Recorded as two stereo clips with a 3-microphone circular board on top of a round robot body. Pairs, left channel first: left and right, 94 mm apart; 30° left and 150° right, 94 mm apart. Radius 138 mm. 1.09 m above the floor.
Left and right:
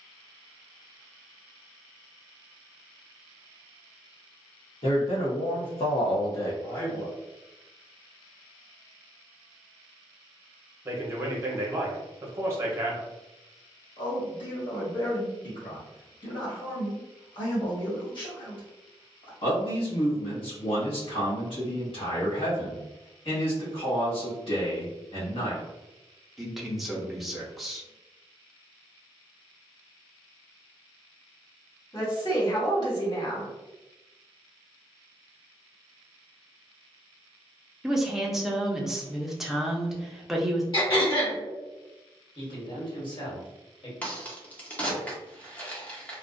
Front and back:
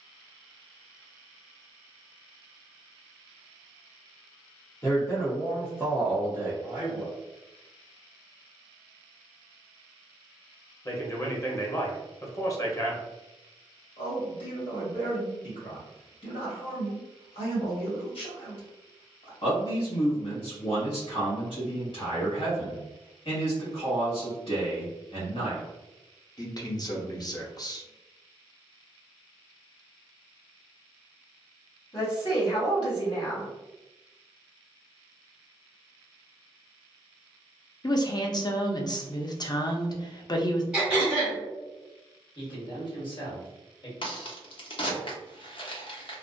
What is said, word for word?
There had been a warm thaw all day. They can do anything they like. Of course they can. "Oh, dear Lord Baron," he cried, "do not harm me. I am only a little child." Of these movements one is common to the entire heaven, and is the cause of day and night. eighteen seventy-six. Let's see, how old is he now? He was handsome and smooth-tongued, but he was He condemned himself.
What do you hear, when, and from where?
4.8 s a man speaking: 85° left, 0.9 m; by 6.5 s 150° left, 0.6 m
6.6 s a man speaking: 130° left, 1.5 m
10.8 s a man speaking: 25° right, 0.7 m
14.0 s a man speaking: 55° left, 1.3 m
19.4 s a man speaking: 60° left, 1.4 m
26.4 s a man speaking: 5° right, 0.8 m
31.9 s a woman speaking: 55° left, 1.5 m
37.8 s a woman speaking: 5° right, 0.6 m
40.7 s throat clearing: 130° left, 1.6 m
42.4 s a man speaking: 60° left, 1.3 m
44.0 s a crack: 15° left, 0.8 m